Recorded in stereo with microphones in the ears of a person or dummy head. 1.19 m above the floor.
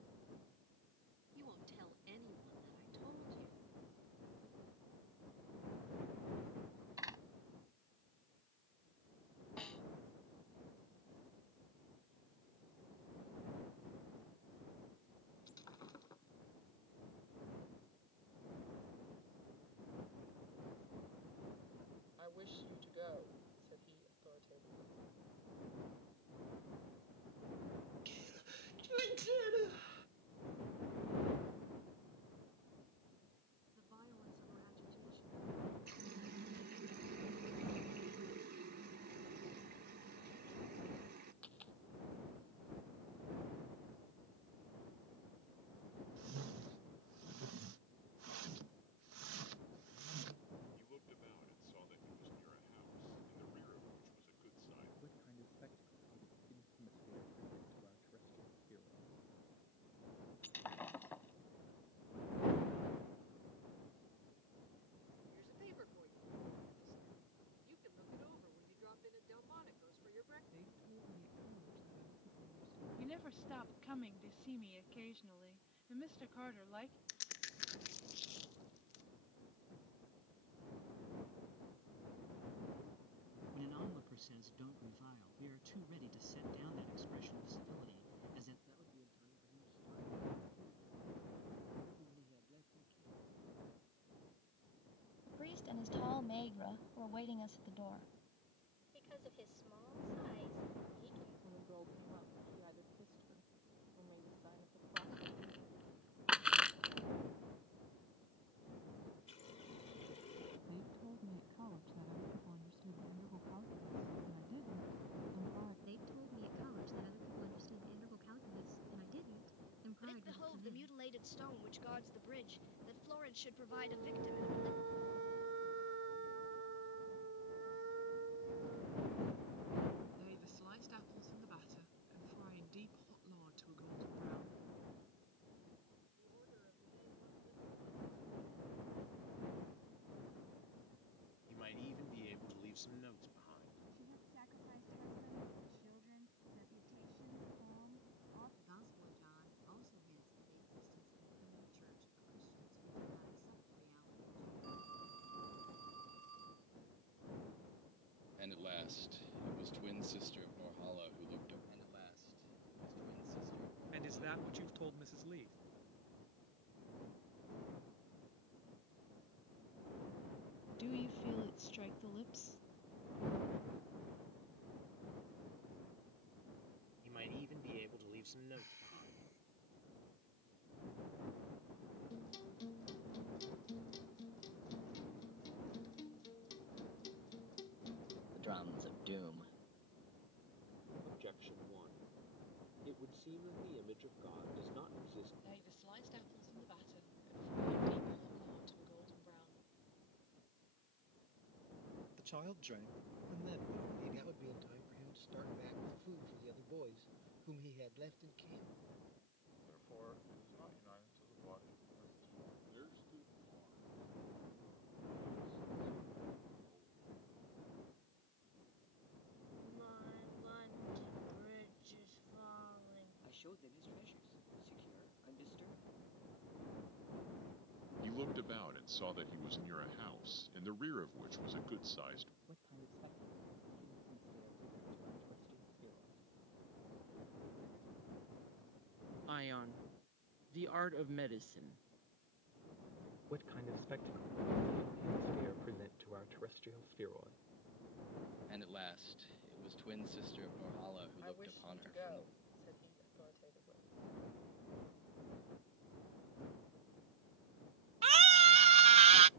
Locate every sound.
1.4 s a woman speaking: 60° right (ahead or behind)
7.0 s a door slam: 20° right (ahead or behind)
9.6 s a snare drum: 5° left (ahead or behind)
15.5 s breaking glass: 20° left (ahead or behind)
22.2 s a woman speaking: 25° right (ahead or behind)
28.1 s a sneeze: 50° right (ahead or behind)
33.8 s a woman speaking: 25° right (ahead or behind)
35.9 s a running tap: 50° right (ahead or behind)
41.4 s a dropped coin: 10° left (ahead or behind)
46.2 s a whoosh: 75° right (ahead or behind)
50.8 s a man speaking: 45° left (ahead or behind)
55.0 s a man speaking: 10° left (ahead or behind)
60.4 s breaking glass: 10° left (ahead or behind)
65.3 s a woman speaking: 75° right (ahead or behind)
70.5 s a woman speaking: 50° right (ahead or behind)
73.0 s a woman speaking: 5° right (ahead or behind)
77.1 s a crack: 70° left (ahead or behind)
83.5 s a man speaking: 85° right
88.7 s a man speaking: 25° right (ahead or behind)
95.3 s a woman speaking: 30° left (ahead or behind)
98.9 s a woman speaking: centre (ahead or behind)
101.4 s a woman speaking: 25° right (ahead or behind)
105.0 s crushing: 5° right (ahead or behind)
109.3 s a running tap: 35° left (ahead or behind)
110.7 s a woman speaking: 25° right (ahead or behind)
115.8 s a woman speaking: 70° right (ahead or behind)
120.0 s a woman speaking: 65° left (ahead or behind)
123.7 s a flute: 65° right (ahead or behind)
130.2 s a woman speaking: 85° right
136.2 s a woman speaking: 80° right
141.5 s a man speaking: 65° left (ahead or behind)
143.9 s a woman speaking: 60° right (ahead or behind)
148.6 s a woman speaking: 70° right (ahead or behind)
154.6 s a phone ringing: 85° right
158.4 s a man speaking: 45° right (ahead or behind)
161.7 s a man speaking: 55° right (ahead or behind)
163.9 s a man speaking: 65° right (ahead or behind)
170.8 s a woman speaking: 30° left (ahead or behind)
177.0 s a man speaking: 50° right (ahead or behind)
178.5 s breathing: 15° right (ahead or behind)
182.1 s a guitar: 25° left (ahead or behind)
188.3 s a man speaking: 25° right (ahead or behind)
191.1 s a man speaking: 35° right (ahead or behind)
195.4 s a woman speaking: 30° left (ahead or behind)
202.2 s a man speaking: 45° right (ahead or behind)
204.1 s a man speaking: 60° right (ahead or behind)
209.7 s a man speaking: 15° left (ahead or behind)
212.7 s a man speaking: 25° right (ahead or behind)
219.6 s singing: 70° right (ahead or behind)
223.2 s a man speaking: 30° left (ahead or behind)
228.0 s a man speaking: 25° right (ahead or behind)
232.5 s a man speaking: 30° right (ahead or behind)
239.3 s a man speaking: 60° right (ahead or behind)
243.3 s a man speaking: 10° right (ahead or behind)
248.5 s a man speaking: 5° right (ahead or behind)
251.2 s a woman speaking: 15° left (ahead or behind)
258.0 s a scream: 35° right (ahead or behind)